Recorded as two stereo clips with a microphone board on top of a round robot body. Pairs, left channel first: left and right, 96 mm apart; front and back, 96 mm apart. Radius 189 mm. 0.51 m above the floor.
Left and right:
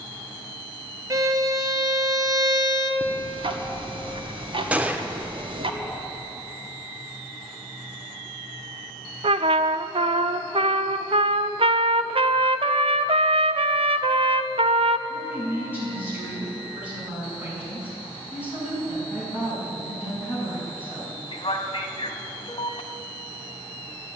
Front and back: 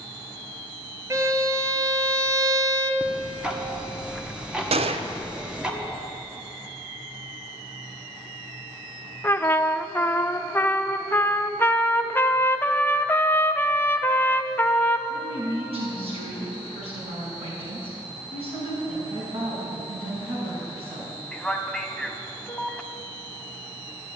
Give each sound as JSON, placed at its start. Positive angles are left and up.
{"t": 1.1, "sound": "a violin", "azimuth_deg": -130, "distance_m": 1.5}
{"t": 3.0, "sound": "ticking", "azimuth_deg": -100, "distance_m": 1.6}
{"t": 4.7, "sound": "a gunshot", "azimuth_deg": -165, "distance_m": 0.5}
{"t": 9.2, "sound": "a trumpet", "azimuth_deg": -70, "distance_m": 0.6}
{"t": 15.1, "sound": "a woman speaking", "azimuth_deg": -165, "distance_m": 5.5}
{"t": 21.3, "sound": "a man speaking", "azimuth_deg": 85, "distance_m": 1.4}